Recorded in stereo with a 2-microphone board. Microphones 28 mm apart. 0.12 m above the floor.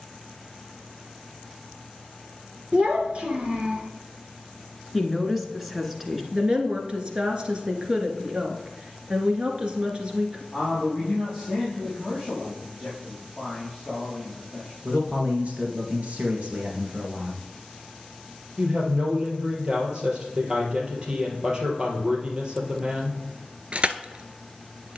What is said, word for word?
Yoka. He noticed this hesitation. The men worked as fast as they could at the elk, and we helped as much as we could. Ah, but we do not stand for the commercial life, objected the fine, stalling professional. Little Pauline stood looking seriously at him for a while. You have no lingering doubts as to the identity and utter unworthiness of the man?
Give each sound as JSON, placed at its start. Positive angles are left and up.
{"t": 2.7, "sound": "a child speaking", "side_deg": -40, "distance_m": 1.6}
{"t": 4.9, "sound": "a woman speaking", "side_deg": -5, "distance_m": 1.2}
{"t": 6.3, "sound": "a woman speaking", "side_deg": -35, "distance_m": 1.5}
{"t": 10.5, "sound": "a man speaking", "side_deg": 5, "distance_m": 4.0}
{"t": 14.8, "sound": "a man speaking", "side_deg": -50, "distance_m": 2.5}
{"t": 18.6, "sound": "a woman speaking", "side_deg": -30, "distance_m": 3.0}
{"t": 23.7, "sound": "crushing", "side_deg": -45, "distance_m": 0.5}